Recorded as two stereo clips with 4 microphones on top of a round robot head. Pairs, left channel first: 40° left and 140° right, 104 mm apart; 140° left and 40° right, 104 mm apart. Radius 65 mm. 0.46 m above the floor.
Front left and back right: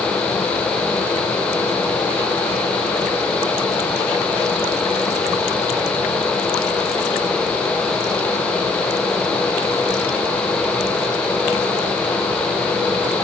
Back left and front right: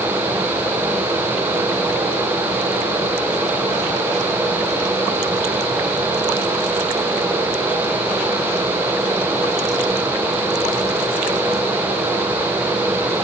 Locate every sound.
Only background noise.